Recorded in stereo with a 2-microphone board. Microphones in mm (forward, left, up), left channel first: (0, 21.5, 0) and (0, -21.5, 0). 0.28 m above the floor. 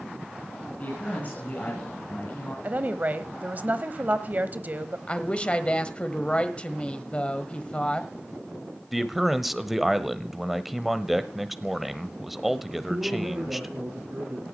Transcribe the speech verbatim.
the occurrence of the idol. At any rate, there was nothing for Lapierre to do but... I wish I'd asked her to write to me, though, he thought. The appearance of the island when I came on deck next morning was altogether changed.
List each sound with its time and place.
0.8 s a man speaking: 40° left (ahead or behind), 6 m
2.6 s a woman speaking: 35° right (ahead or behind), 1.1 m
5.1 s a woman speaking: 30° left (ahead or behind), 1.2 m
8.9 s a man speaking: centre (ahead or behind), 1.0 m
12.8 s a man speaking: 55° right (ahead or behind), 6 m